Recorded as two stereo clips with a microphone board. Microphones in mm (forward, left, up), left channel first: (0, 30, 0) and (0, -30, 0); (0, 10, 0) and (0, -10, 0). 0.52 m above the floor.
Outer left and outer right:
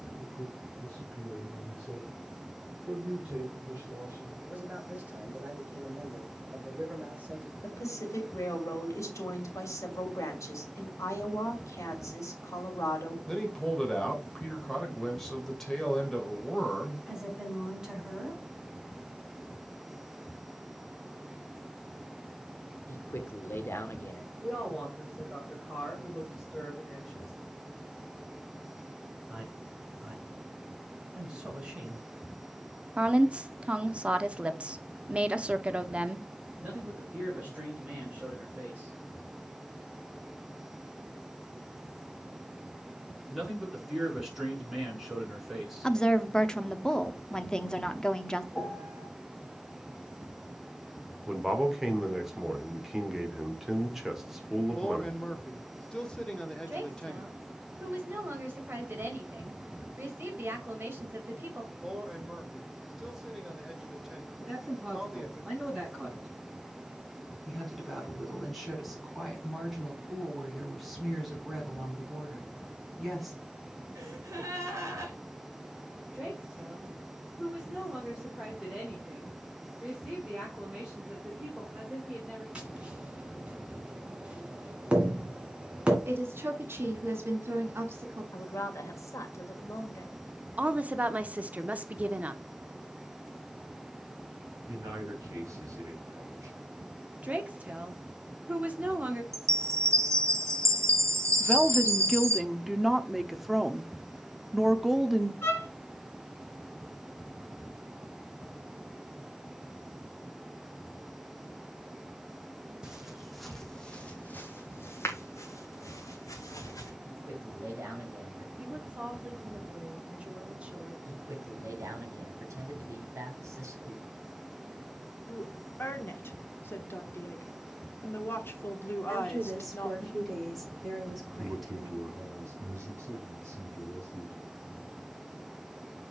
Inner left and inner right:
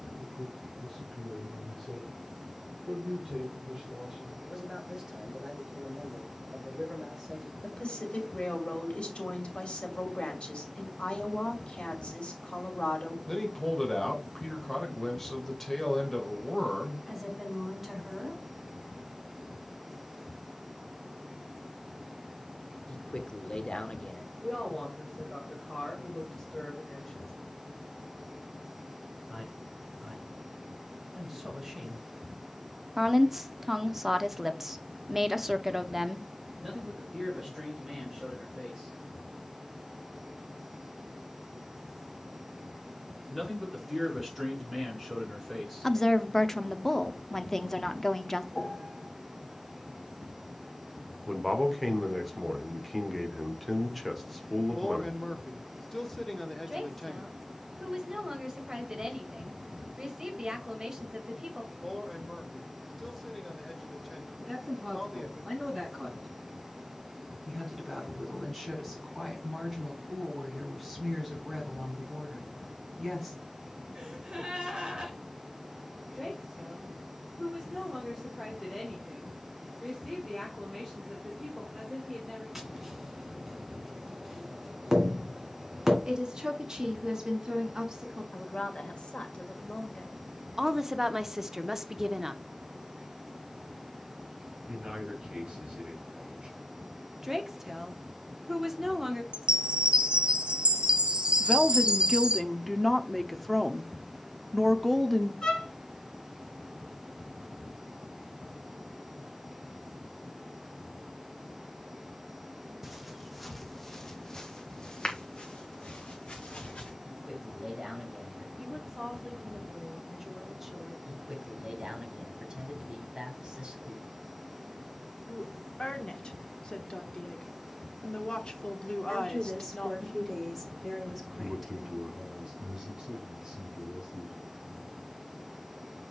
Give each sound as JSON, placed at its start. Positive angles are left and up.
{"t": 0.1, "sound": "a man speaking", "side_deg": 15, "distance_m": 3.0}
{"t": 4.4, "sound": "a man speaking", "side_deg": -25, "distance_m": 2.5}
{"t": 7.6, "sound": "a woman speaking", "side_deg": 55, "distance_m": 3.0}
{"t": 13.3, "sound": "a man speaking", "side_deg": 5, "distance_m": 2.5}
{"t": 17.1, "sound": "a woman speaking", "side_deg": -10, "distance_m": 3.5}
{"t": 22.9, "sound": "a man speaking", "side_deg": 40, "distance_m": 1.1}
{"t": 24.4, "sound": "a woman speaking", "side_deg": 0, "distance_m": 1.9}
{"t": 29.3, "sound": "a man speaking", "side_deg": -15, "distance_m": 2.5}
{"t": 33.0, "sound": "a woman speaking", "side_deg": -20, "distance_m": 0.6}
{"t": 36.6, "sound": "a man speaking", "side_deg": -30, "distance_m": 2.5}
{"t": 43.3, "sound": "a man speaking", "side_deg": -5, "distance_m": 4.5}
{"t": 45.8, "sound": "a woman speaking", "side_deg": 15, "distance_m": 0.7}
{"t": 48.5, "sound": "a piano", "side_deg": -10, "distance_m": 4.5}
{"t": 51.3, "sound": "a man speaking", "side_deg": -5, "distance_m": 1.6}
{"t": 54.8, "sound": "a man speaking", "side_deg": 15, "distance_m": 0.9}
{"t": 56.7, "sound": "a woman speaking", "side_deg": -35, "distance_m": 2.5}
{"t": 61.8, "sound": "a man speaking", "side_deg": -10, "distance_m": 2.0}
{"t": 64.4, "sound": "a man speaking", "side_deg": -15, "distance_m": 5.5}
{"t": 67.5, "sound": "a woman speaking", "side_deg": 0, "distance_m": 4.0}
{"t": 74.0, "sound": "a gasp", "side_deg": -55, "distance_m": 3.5}
{"t": 76.1, "sound": "a woman speaking", "side_deg": -10, "distance_m": 2.0}
{"t": 82.5, "sound": "tapping", "side_deg": -20, "distance_m": 2.0}
{"t": 86.0, "sound": "a woman speaking", "side_deg": -40, "distance_m": 1.4}
{"t": 88.3, "sound": "a woman speaking", "side_deg": 55, "distance_m": 2.0}
{"t": 90.6, "sound": "a woman speaking", "side_deg": -25, "distance_m": 0.8}
{"t": 94.7, "sound": "a man speaking", "side_deg": -55, "distance_m": 3.0}
{"t": 97.2, "sound": "a woman speaking", "side_deg": -25, "distance_m": 1.2}
{"t": 99.3, "sound": "a chime", "side_deg": -55, "distance_m": 0.9}
{"t": 101.4, "sound": "a woman speaking", "side_deg": 0, "distance_m": 0.8}
{"t": 105.4, "sound": "a violin", "side_deg": 40, "distance_m": 2.5}
{"t": 112.8, "sound": "footsteps", "side_deg": -10, "distance_m": 1.6}
{"t": 117.0, "sound": "a man speaking", "side_deg": -40, "distance_m": 3.0}
{"t": 118.6, "sound": "a woman speaking", "side_deg": -20, "distance_m": 1.1}
{"t": 121.0, "sound": "a man speaking", "side_deg": -55, "distance_m": 2.0}
{"t": 125.3, "sound": "a woman speaking", "side_deg": 40, "distance_m": 1.2}
{"t": 129.1, "sound": "a woman speaking", "side_deg": -5, "distance_m": 4.5}
{"t": 131.4, "sound": "a man speaking", "side_deg": -50, "distance_m": 3.5}